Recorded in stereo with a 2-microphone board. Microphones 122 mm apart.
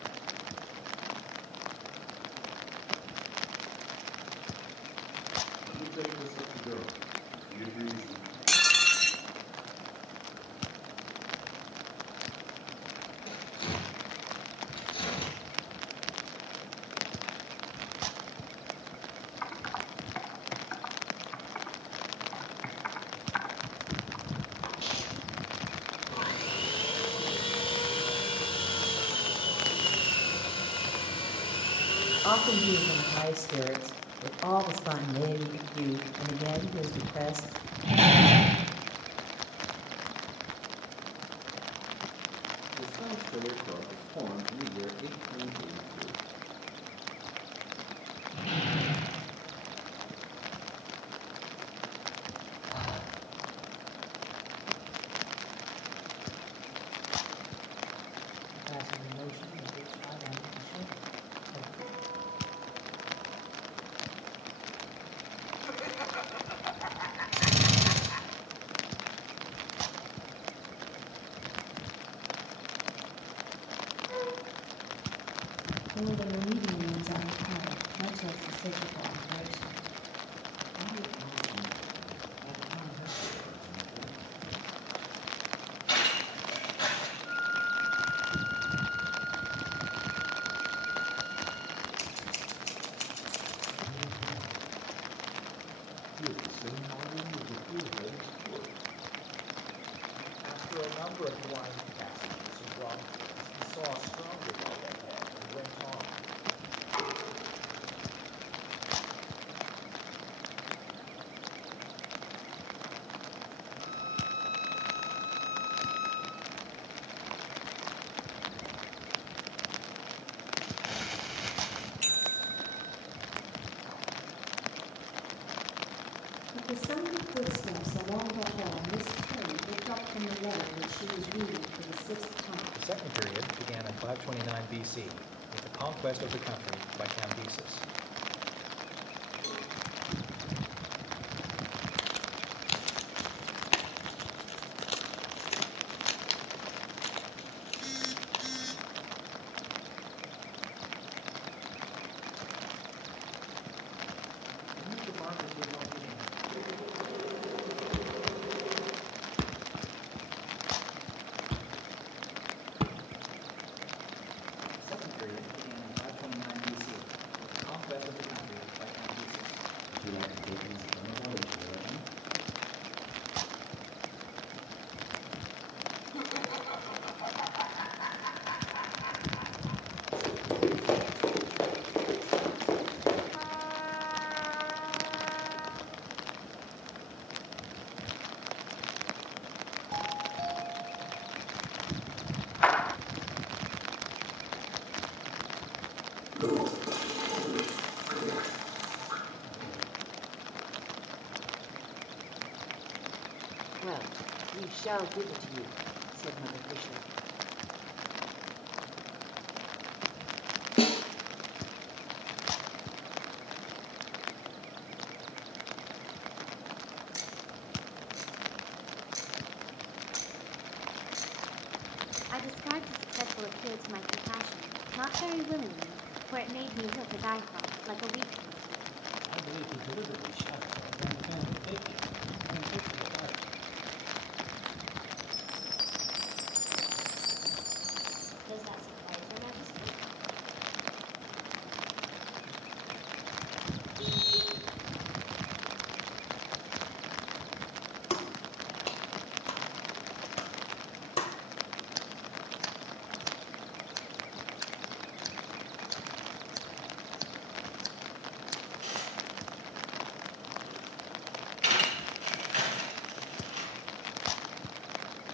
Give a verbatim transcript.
Take this up to go. You do usually. Often he is in high spirits with all the spontaneity of youth, and again he is depressed. The South Philly Club was formed in the year eighteen eighty-two. Passing the motion of which I am ashamed. Though they are meeting rooms out in the park, much less the sacred operation. After a number of blind passages and wrong turns, he saw a stronger light ahead and went on. At the sound of footsteps along the hall, Miss Terry looked up from the letter which she was reading for the sixth time. The second period began in five twenty-nine B C with the conquest of the country by Cambyses. Would you like to take Miss Bernabel into the regiment? Well, we shall give it to you, said Mother Fisher. I described the successful appeal to my compassion, not very willingly, for it made me look, as I thought, like a weak person. I believe he deliberately shot us all during the family picnic, and fixed it apart. Does that surprise your Majesty?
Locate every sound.
5.7 s a man speaking: 30° left (ahead or behind), 7.5 m; by 8.4 s 25° left (ahead or behind), 10 m
8.5 s dishes clattering: 5° left (ahead or behind), 0.8 m
13.3 s tearing paper: 45° left (ahead or behind), 3 m
19.4 s typing on a keyboard: 15° left (ahead or behind), 1.5 m
24.6 s footsteps: 50° left (ahead or behind), 4.5 m
26.1 s sawing: 45° left (ahead or behind), 1.0 m
32.2 s a woman speaking: 20° left (ahead or behind), 2.5 m
37.9 s a door slam: 60° right (ahead or behind), 1.9 m
42.8 s a man speaking: 40° right (ahead or behind), 6.5 m
48.3 s a door slam: 65° left (ahead or behind), 5 m
52.7 s breathing: 40° left (ahead or behind), 4.5 m
58.5 s a man speaking: 35° left (ahead or behind), 4 m
61.8 s a guitar: 35° right (ahead or behind), 5.5 m
65.6 s laughter: 20° left (ahead or behind), 2 m
67.3 s a drill: 65° right (ahead or behind), 2 m
74.1 s a flute: 5° right (ahead or behind), 8.5 m
76.0 s a woman speaking: 55° left (ahead or behind), 4 m
80.8 s a man speaking: 80° left, 6.5 m
83.1 s dishes clattering: 40° left (ahead or behind), 9 m
87.2 s a flute: 5° left (ahead or behind), 1.3 m
92.0 s scissors: 70° left (ahead or behind), 2.5 m
93.8 s a phone buzzing: 35° left (ahead or behind), 4.5 m
96.2 s a man speaking: 15° left (ahead or behind), 3 m
100.4 s a man speaking: 30° left (ahead or behind), 2.0 m
106.9 s knocking: 20° left (ahead or behind), 3.5 m
113.8 s a violin: 80° right, 5.5 m
120.6 s crumpling: centre (ahead or behind), 1.7 m
122.0 s a bell: 75° right (ahead or behind), 0.9 m
123.9 s a clink: 65° right (ahead or behind), 7 m
126.5 s a woman speaking: 40° left (ahead or behind), 6.5 m
132.8 s a man speaking: 10° right (ahead or behind), 2 m
139.4 s a cowbell: 80° left, 1.7 m
142.0 s crumpling: 60° left (ahead or behind), 0.9 m
147.8 s a phone buzzing: centre (ahead or behind), 1.8 m
154.8 s a man speaking: 5° right (ahead or behind), 5.5 m
156.5 s boiling: 80° right, 5 m
157.9 s a thud: 55° right (ahead or behind), 1.2 m
164.8 s a man speaking: 15° left (ahead or behind), 6.5 m
169.9 s a man speaking: 75° left (ahead or behind), 6.5 m
176.1 s laughter: 45° left (ahead or behind), 5 m
180.1 s running footsteps: 15° left (ahead or behind), 7 m; by 183.2 s 30° left (ahead or behind), 6 m
183.3 s a trumpet: 20° left (ahead or behind), 1.7 m
189.9 s a doorbell: 50° right (ahead or behind), 5 m
192.6 s a clap: 10° left (ahead or behind), 0.5 m
196.3 s a toilet flushing: 30° right (ahead or behind), 5 m
199.3 s a drawer: 75° left (ahead or behind), 4 m
203.8 s a woman speaking: 10° left (ahead or behind), 1.8 m
210.8 s a snare drum: 50° left (ahead or behind), 1.6 m
217.1 s ticking: 30° right (ahead or behind), 2 m
222.3 s a woman speaking: 15° right (ahead or behind), 1.2 m
229.3 s a man speaking: 60° left (ahead or behind), 3 m
235.2 s a chime: 35° left (ahead or behind), 1.2 m
238.4 s a woman speaking: 60° right (ahead or behind), 3 m
244.0 s a car horn: 60° right (ahead or behind), 7 m
248.1 s a clap: 60° left (ahead or behind), 2 m
252.0 s scissors: 30° right (ahead or behind), 1.2 m
258.8 s dishes clattering: 80° right, 4.5 m